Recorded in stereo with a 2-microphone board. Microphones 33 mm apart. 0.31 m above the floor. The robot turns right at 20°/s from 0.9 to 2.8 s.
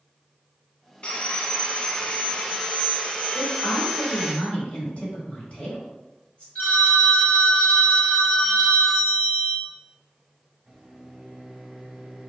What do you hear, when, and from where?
1.0 s sawing: 140° left, 0.8 m; by 4.3 s 175° left, 0.8 m
3.3 s a woman speaking: 40° left (ahead or behind), 1.9 m
6.5 s a phone ringing: 70° left (ahead or behind), 1.9 m
10.7 s a microwave: 25° right (ahead or behind), 0.9 m